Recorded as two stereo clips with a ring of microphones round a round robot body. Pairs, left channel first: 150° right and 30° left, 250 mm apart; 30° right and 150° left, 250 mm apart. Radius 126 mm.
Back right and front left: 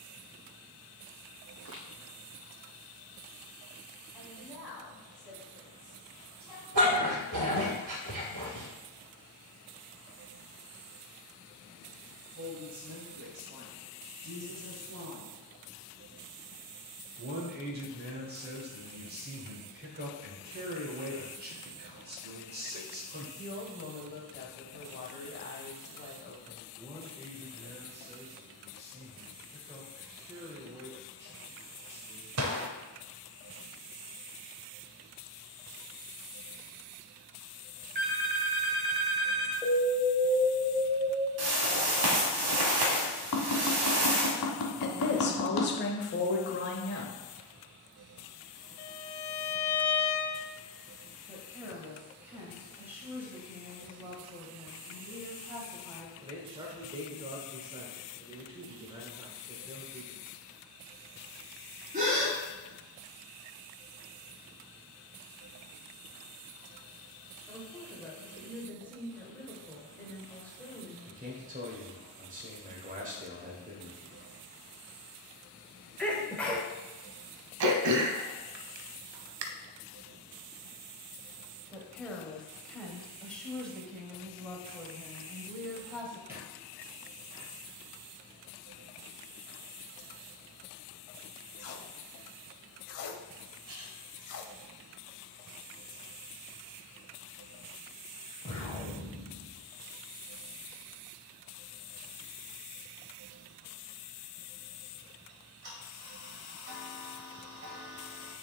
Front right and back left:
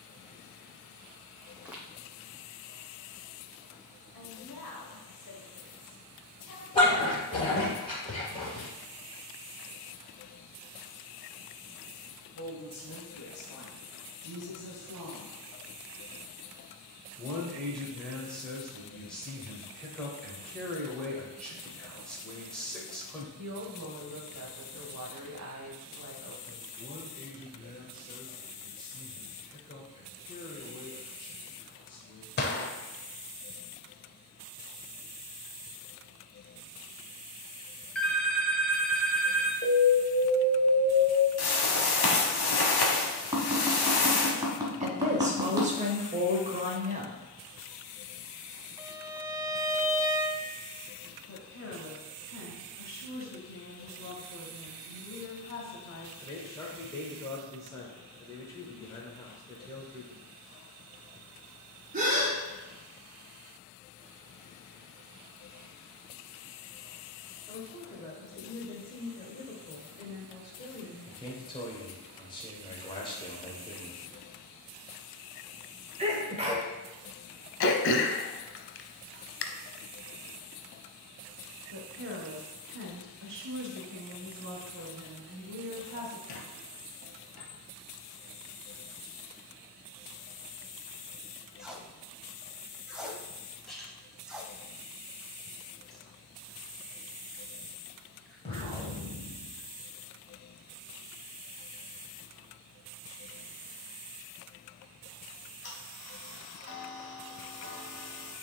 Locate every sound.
1.6 s footsteps: 65° left, 1.5 m
4.1 s a woman speaking: 65° right, 2.5 m
6.7 s a dog barking: 40° left, 2.5 m
12.4 s a woman speaking: 15° right, 1.6 m
17.2 s a man speaking: 55° left, 1.2 m
23.4 s a woman speaking: 170° left, 1.5 m
26.8 s a man speaking: 40° right, 1.2 m
32.4 s a gunshot: 15° left, 0.9 m
38.0 s a phone ringing: 55° left, 1.0 m
39.6 s an alarm: 50° right, 1.7 m
41.4 s a whoosh: 10° left, 1.8 m
43.3 s tapping: 135° right, 1.5 m
44.8 s a woman speaking: 160° right, 1.2 m
48.8 s a violin: 140° right, 0.7 m
51.3 s a woman speaking: 50° right, 1.8 m
56.2 s a man speaking: 20° left, 1.0 m
61.9 s a gasp: 90° left, 2.5 m
67.5 s a woman speaking: 75° right, 1.4 m
71.1 s a man speaking: 20° left, 1.5 m
76.0 s a sneeze: 130° left, 1.1 m
77.6 s throat clearing: 10° left, 0.7 m
81.7 s a woman speaking: 125° left, 1.3 m
86.3 s a squeak: 50° right, 1.7 m
91.6 s tape being pulled: 125° right, 0.8 m
93.7 s a splash: 55° left, 1.5 m
98.5 s an explosion: 90° right, 2.0 m
105.3 s ticking: 5° right, 1.9 m